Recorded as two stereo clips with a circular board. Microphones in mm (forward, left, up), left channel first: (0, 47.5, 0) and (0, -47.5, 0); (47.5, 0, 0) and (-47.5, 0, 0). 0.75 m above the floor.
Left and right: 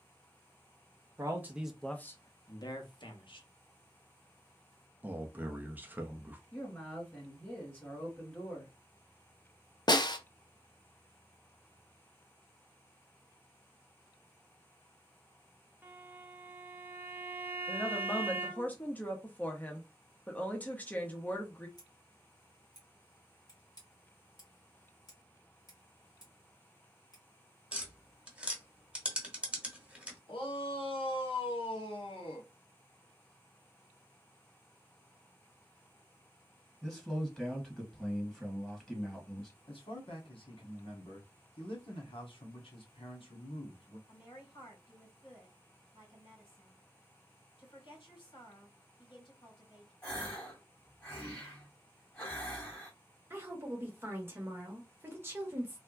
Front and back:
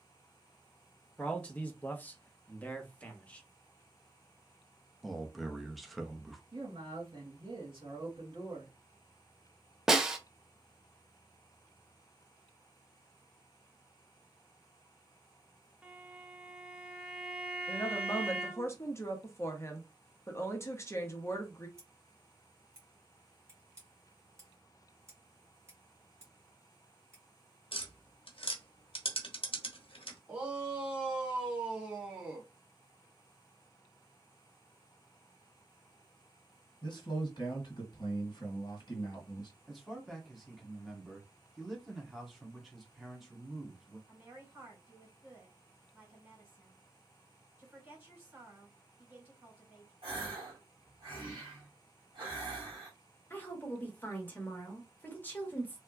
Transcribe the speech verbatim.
Crawl to these bluffs, and there vanish. All barriers fell. Your mouth and his are open door. In another moment, the horseman drew up before him, but only to exchange a word of greeting. Oh! This flows down to the plain from lofty mountains. As far back as he can remember, he lived in a house from which his parents removed. With a merry heart do with good, like a medicine. To forget your sorrow, begin to cultivate. I hope it will be fine tomorrow, for the children's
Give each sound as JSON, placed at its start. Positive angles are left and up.
{"t": 1.2, "sound": "a man speaking", "azimuth_deg": -70, "distance_m": 0.6}
{"t": 5.0, "sound": "a man speaking", "azimuth_deg": -90, "distance_m": 0.6}
{"t": 6.5, "sound": "a man speaking", "azimuth_deg": 160, "distance_m": 2.5}
{"t": 9.9, "sound": "a snare drum", "azimuth_deg": 100, "distance_m": 0.5}
{"t": 15.8, "sound": "a violin", "azimuth_deg": -120, "distance_m": 0.7}
{"t": 17.7, "sound": "a woman speaking", "azimuth_deg": 30, "distance_m": 0.8}
{"t": 21.8, "sound": "scissors", "azimuth_deg": 125, "distance_m": 1.9}
{"t": 27.7, "sound": "tapping", "azimuth_deg": -10, "distance_m": 0.9}
{"t": 30.3, "sound": "a shout", "azimuth_deg": 105, "distance_m": 1.7}
{"t": 36.8, "sound": "a man speaking", "azimuth_deg": 10, "distance_m": 1.6}
{"t": 39.7, "sound": "a man speaking", "azimuth_deg": 95, "distance_m": 1.4}
{"t": 44.1, "sound": "a woman speaking", "azimuth_deg": 115, "distance_m": 2.5}
{"t": 50.0, "sound": "a gasp", "azimuth_deg": 155, "distance_m": 2.0}
{"t": 53.3, "sound": "a woman speaking", "azimuth_deg": -50, "distance_m": 1.2}